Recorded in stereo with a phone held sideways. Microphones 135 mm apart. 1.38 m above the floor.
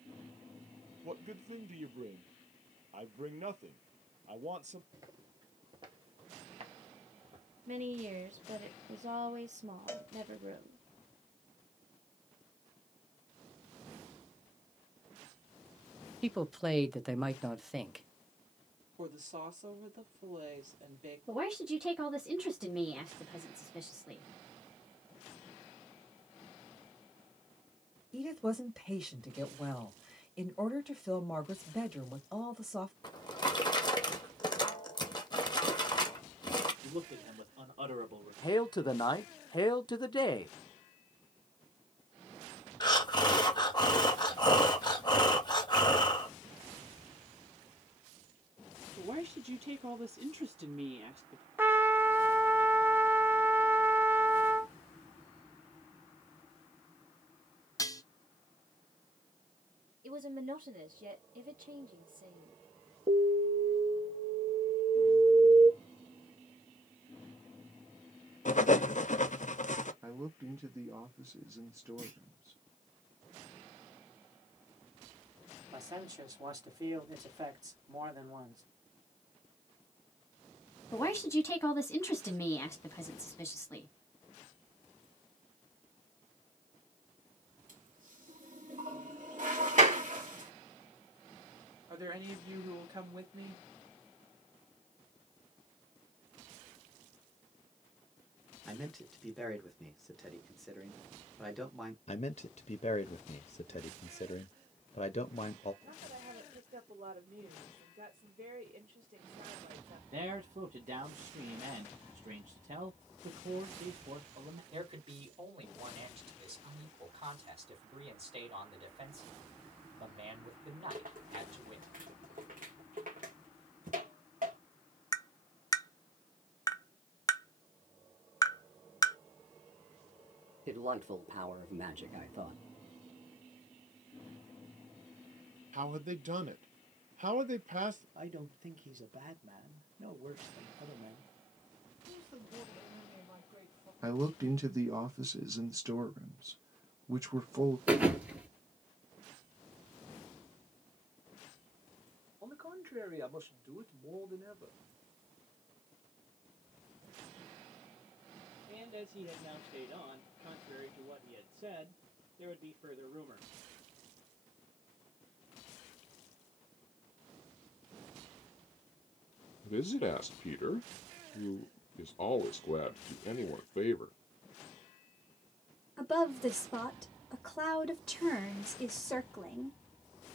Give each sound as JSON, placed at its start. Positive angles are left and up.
{"t": 1.0, "sound": "a man speaking", "side_deg": -60, "distance_m": 0.9}
{"t": 4.9, "sound": "footsteps", "side_deg": -25, "distance_m": 1.6}
{"t": 7.7, "sound": "a woman speaking", "side_deg": -60, "distance_m": 1.1}
{"t": 9.9, "sound": "a cowbell", "side_deg": 15, "distance_m": 0.8}
{"t": 16.2, "sound": "a man speaking", "side_deg": 0, "distance_m": 0.7}
{"t": 19.0, "sound": "a woman speaking", "side_deg": -60, "distance_m": 2.5}
{"t": 21.3, "sound": "a woman speaking", "side_deg": -5, "distance_m": 1.5}
{"t": 28.1, "sound": "a woman speaking", "side_deg": 0, "distance_m": 1.7}
{"t": 33.0, "sound": "a drawer", "side_deg": 30, "distance_m": 0.9}
{"t": 36.8, "sound": "a man speaking", "side_deg": -65, "distance_m": 2.5}
{"t": 38.4, "sound": "a man speaking", "side_deg": 35, "distance_m": 0.6}
{"t": 42.8, "sound": "breathing", "side_deg": 30, "distance_m": 1.1}
{"t": 49.0, "sound": "a woman speaking", "side_deg": -50, "distance_m": 1.6}
{"t": 51.6, "sound": "a trumpet", "side_deg": -15, "distance_m": 0.8}
{"t": 57.8, "sound": "dishes clattering", "side_deg": 25, "distance_m": 0.5}
{"t": 60.0, "sound": "a woman speaking", "side_deg": -85, "distance_m": 1.9}
{"t": 63.1, "sound": "an alarm", "side_deg": -30, "distance_m": 2.0}
{"t": 68.5, "sound": "writing", "side_deg": 65, "distance_m": 0.6}
{"t": 70.0, "sound": "a man speaking", "side_deg": -20, "distance_m": 0.9}
{"t": 72.0, "sound": "a clunk", "side_deg": -60, "distance_m": 2.5}
{"t": 75.7, "sound": "a man speaking", "side_deg": -30, "distance_m": 2.5}
{"t": 80.9, "sound": "a woman speaking", "side_deg": 20, "distance_m": 1.7}
{"t": 87.7, "sound": "a toilet flushing", "side_deg": -70, "distance_m": 2.5}
{"t": 89.8, "sound": "a clap", "side_deg": -70, "distance_m": 2.5}
{"t": 91.9, "sound": "a woman speaking", "side_deg": -30, "distance_m": 2.5}
{"t": 98.7, "sound": "a man speaking", "side_deg": 0, "distance_m": 1.5}
{"t": 102.1, "sound": "a man speaking", "side_deg": 50, "distance_m": 0.6}
{"t": 105.8, "sound": "a woman speaking", "side_deg": -75, "distance_m": 2.5}
{"t": 110.1, "sound": "a man speaking", "side_deg": -65, "distance_m": 1.4}
{"t": 114.7, "sound": "a man speaking", "side_deg": -50, "distance_m": 3.5}
{"t": 120.9, "sound": "a rattle", "side_deg": -80, "distance_m": 2.0}
{"t": 125.1, "sound": "tapping", "side_deg": 25, "distance_m": 0.6}
{"t": 130.7, "sound": "a man speaking", "side_deg": -60, "distance_m": 1.3}
{"t": 135.7, "sound": "a man speaking", "side_deg": -70, "distance_m": 1.0}
{"t": 138.2, "sound": "a man speaking", "side_deg": -70, "distance_m": 1.5}
{"t": 142.1, "sound": "a woman speaking", "side_deg": -35, "distance_m": 3.0}
{"t": 144.0, "sound": "a man speaking", "side_deg": -25, "distance_m": 1.2}
{"t": 147.9, "sound": "a thud", "side_deg": -10, "distance_m": 1.7}
{"t": 152.4, "sound": "a man speaking", "side_deg": -20, "distance_m": 1.8}
{"t": 158.7, "sound": "a man speaking", "side_deg": -45, "distance_m": 1.5}
{"t": 169.6, "sound": "a man speaking", "side_deg": 50, "distance_m": 0.5}
{"t": 176.0, "sound": "a woman speaking", "side_deg": 5, "distance_m": 1.2}